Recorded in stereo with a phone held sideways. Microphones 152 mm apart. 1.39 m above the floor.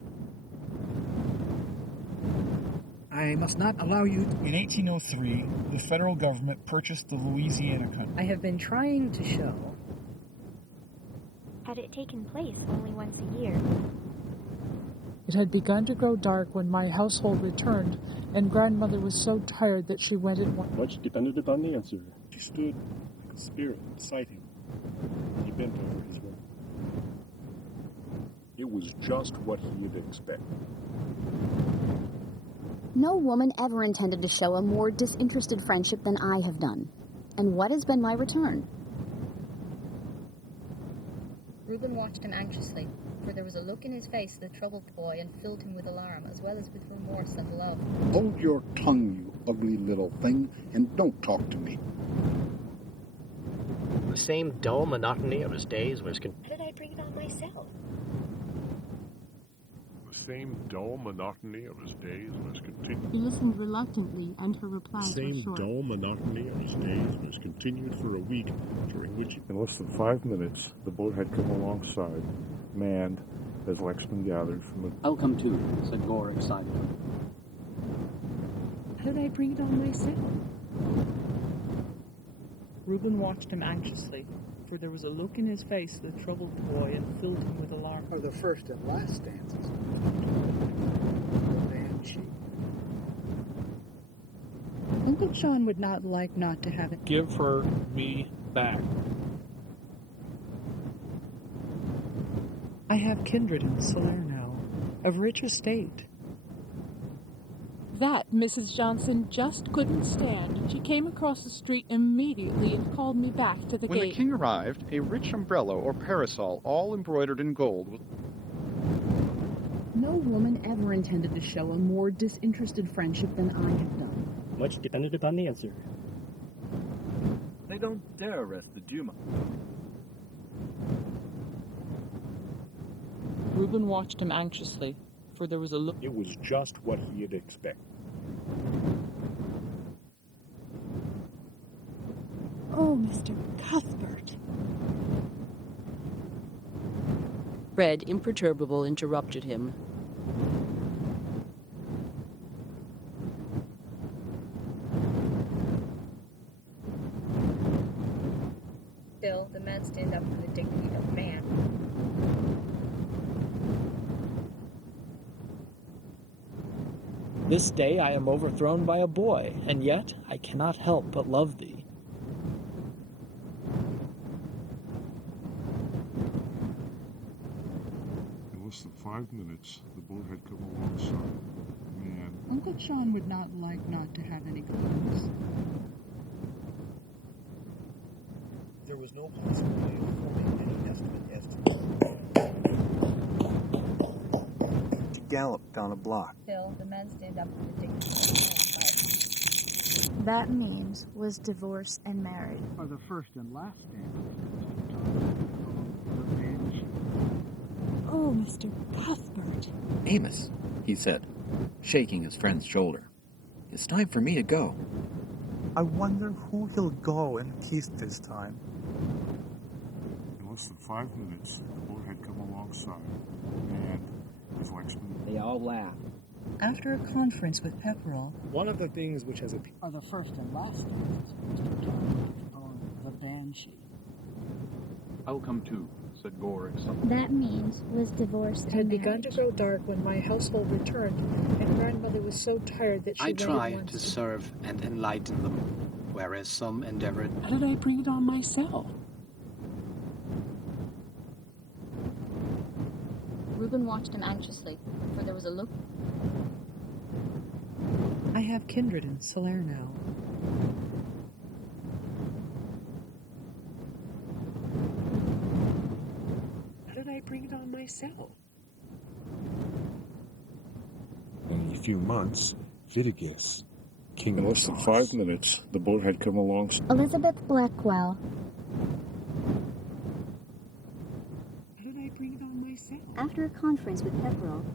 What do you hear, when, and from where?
3.1 s a man speaking: 85° left
4.4 s a man speaking: 60° right (ahead or behind)
8.2 s a man speaking: 70° right (ahead or behind)
11.7 s a woman speaking: 10° right (ahead or behind)
15.3 s a woman speaking: 30° right (ahead or behind)
20.7 s a man speaking: 40° left (ahead or behind)
22.3 s a man speaking: 60° left (ahead or behind)
28.6 s a man speaking: 30° left (ahead or behind)
33.0 s a woman speaking: 25° left (ahead or behind)
41.7 s a woman speaking: 85° right
48.1 s a man speaking: 70° right (ahead or behind)
54.1 s a man speaking: 5° left (ahead or behind)
56.4 s a woman speaking: 55° left (ahead or behind)
60.0 s a man speaking: 10° right (ahead or behind)
63.1 s a woman speaking: 30° left (ahead or behind)
64.9 s a man speaking: 60° right (ahead or behind)
69.5 s a man speaking: 15° right (ahead or behind)
75.0 s a man speaking: 40° left (ahead or behind)
79.0 s a woman speaking: 85° left
82.9 s a woman speaking: 65° left (ahead or behind)
88.1 s a man speaking: 85° right
95.1 s a woman speaking: 65° left (ahead or behind)
97.1 s a man speaking: 45° right (ahead or behind)
102.9 s a woman speaking: 55° left (ahead or behind)
107.9 s a woman speaking: 35° left (ahead or behind)
113.9 s a man speaking: 5° right (ahead or behind)
119.9 s a woman speaking: 75° right (ahead or behind)
124.6 s a man speaking: 55° left (ahead or behind)
127.7 s a man speaking: 10° right (ahead or behind)
133.6 s a woman speaking: 40° right (ahead or behind)
136.0 s a man speaking: 60° left (ahead or behind)
142.7 s a woman speaking: 50° right (ahead or behind)
147.8 s a woman speaking: 5° right (ahead or behind)
159.2 s a woman speaking: 80° left
167.5 s a man speaking: 45° right (ahead or behind)
178.5 s a man speaking: 5° left (ahead or behind)
182.5 s a woman speaking: 70° right (ahead or behind)
188.8 s a man speaking: 65° right (ahead or behind)
191.7 s footsteps: 35° left (ahead or behind); by 195.0 s 60° right (ahead or behind)
195.1 s a man speaking: 20° left (ahead or behind)
196.5 s a woman speaking: 75° right (ahead or behind)
198.0 s crumpling: 45° right (ahead or behind)
200.2 s a woman speaking: 20° right (ahead or behind)
202.8 s a man speaking: 10° left (ahead or behind)
208.1 s a woman speaking: 40° left (ahead or behind)
210.1 s a man speaking: 65° left (ahead or behind)
215.8 s a man speaking: 20° right (ahead or behind)
220.4 s a man speaking: 15° right (ahead or behind)
225.2 s a man speaking: 55° right (ahead or behind)
226.6 s a woman speaking: 75° left (ahead or behind)
228.5 s a man speaking: 65° right (ahead or behind)
229.8 s a man speaking: 40° left (ahead or behind)
235.3 s a man speaking: 10° right (ahead or behind)
237.0 s a woman speaking: 65° left (ahead or behind)
238.7 s a woman speaking: 80° left
243.2 s a man speaking: 5° left (ahead or behind)
247.4 s a woman speaking: 35° left (ahead or behind)
253.6 s a woman speaking: 30° left (ahead or behind)
258.3 s a woman speaking: 60° right (ahead or behind)
266.9 s a woman speaking: 85° left
271.5 s a man speaking: 40° left (ahead or behind)
274.4 s a man speaking: 60° right (ahead or behind)
276.9 s a woman speaking: 30° right (ahead or behind)
281.8 s a woman speaking: 65° left (ahead or behind)
283.1 s a woman speaking: 5° left (ahead or behind)